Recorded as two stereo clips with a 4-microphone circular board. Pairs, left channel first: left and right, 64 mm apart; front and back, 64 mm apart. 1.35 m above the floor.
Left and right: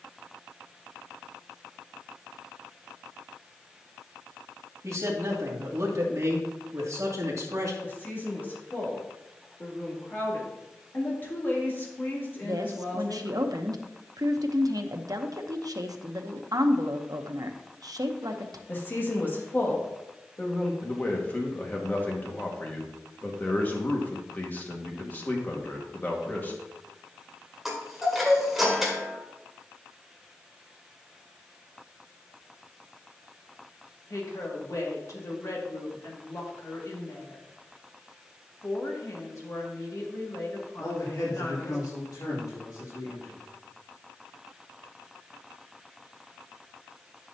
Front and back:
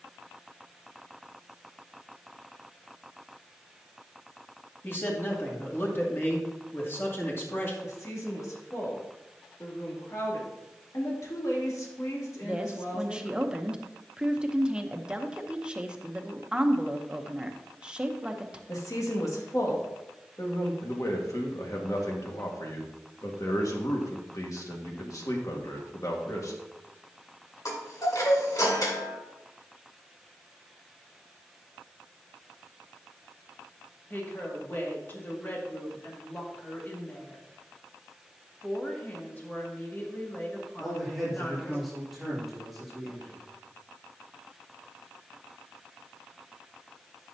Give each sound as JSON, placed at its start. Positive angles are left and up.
{"t": 4.8, "sound": "a man speaking", "azimuth_deg": -55, "distance_m": 2.0}
{"t": 7.8, "sound": "a woman speaking", "azimuth_deg": 35, "distance_m": 2.5}
{"t": 12.4, "sound": "a woman speaking", "azimuth_deg": -105, "distance_m": 0.9}
{"t": 18.7, "sound": "a woman speaking", "azimuth_deg": 35, "distance_m": 2.0}
{"t": 20.8, "sound": "a man speaking", "azimuth_deg": 30, "distance_m": 1.7}
{"t": 27.6, "sound": "a chime", "azimuth_deg": -5, "distance_m": 2.0}
{"t": 34.1, "sound": "a woman speaking", "azimuth_deg": 60, "distance_m": 2.0}
{"t": 40.8, "sound": "a man speaking", "azimuth_deg": 90, "distance_m": 2.5}